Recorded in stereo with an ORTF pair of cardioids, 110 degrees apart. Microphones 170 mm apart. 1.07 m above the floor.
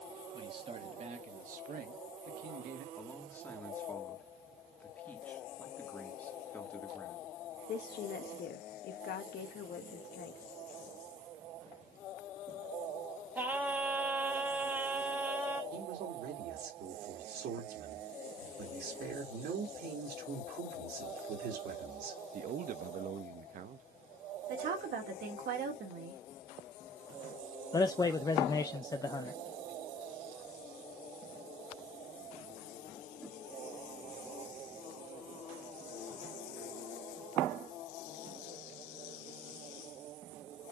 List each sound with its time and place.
0.3 s a man speaking: 25° right, 1.6 m; by 2.9 s 70° right, 1.9 m
3.0 s a man speaking: 10° left, 2 m
7.7 s a woman speaking: 65° left, 1.3 m
13.3 s singing: 10° right, 2 m
15.7 s a man speaking: 70° right, 3.5 m
22.3 s a man speaking: 50° right, 0.9 m
24.5 s a woman speaking: 60° right, 2.5 m
27.7 s a man speaking: 20° left, 0.5 m
33.2 s a whoosh: 5° left, 2.5 m